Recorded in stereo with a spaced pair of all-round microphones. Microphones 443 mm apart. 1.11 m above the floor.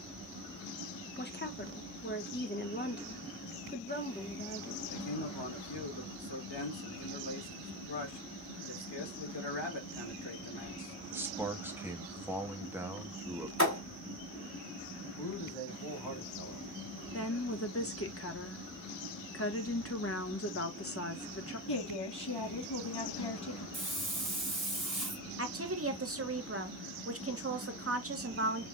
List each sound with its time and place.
1.2 s a woman speaking: 25° left (ahead or behind), 0.8 m
4.9 s a man speaking: 70° left (ahead or behind), 1.6 m
11.1 s a man speaking: 5° right (ahead or behind), 0.8 m
13.6 s a thud: 40° right (ahead or behind), 1.6 m
15.2 s a man speaking: 70° left (ahead or behind), 2 m
17.1 s a woman speaking: 30° left (ahead or behind), 0.8 m
21.7 s a woman speaking: 60° left (ahead or behind), 2 m
23.7 s a hiss: 40° right (ahead or behind), 1.3 m
25.4 s a woman speaking: 30° right (ahead or behind), 0.8 m